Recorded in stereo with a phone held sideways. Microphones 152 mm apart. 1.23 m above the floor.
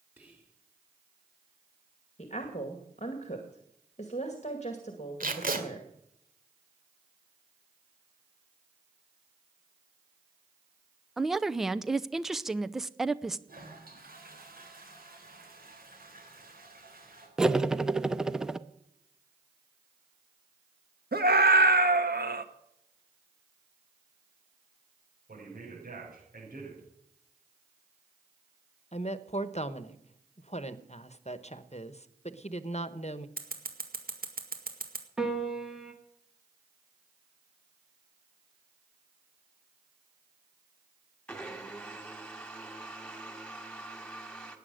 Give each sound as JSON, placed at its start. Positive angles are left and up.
{"t": 0.2, "sound": "whispering", "side_deg": -15, "distance_m": 4.0}
{"t": 2.2, "sound": "a woman speaking", "side_deg": 45, "distance_m": 2.0}
{"t": 5.2, "sound": "tape being pulled", "side_deg": -60, "distance_m": 2.0}
{"t": 11.2, "sound": "a woman speaking", "side_deg": 0, "distance_m": 0.5}
{"t": 13.5, "sound": "a toilet flushing", "side_deg": -70, "distance_m": 4.0}
{"t": 17.4, "sound": "cutlery clinking", "side_deg": -5, "distance_m": 0.6}
{"t": 21.1, "sound": "a scream", "side_deg": -80, "distance_m": 1.7}
{"t": 25.3, "sound": "a man speaking", "side_deg": -70, "distance_m": 7.0}
{"t": 28.9, "sound": "a woman speaking", "side_deg": 45, "distance_m": 1.0}
{"t": 33.4, "sound": "scissors", "side_deg": -70, "distance_m": 2.0}
{"t": 35.2, "sound": "a piano", "side_deg": -5, "distance_m": 2.0}
{"t": 41.3, "sound": "a blender", "side_deg": 5, "distance_m": 1.9}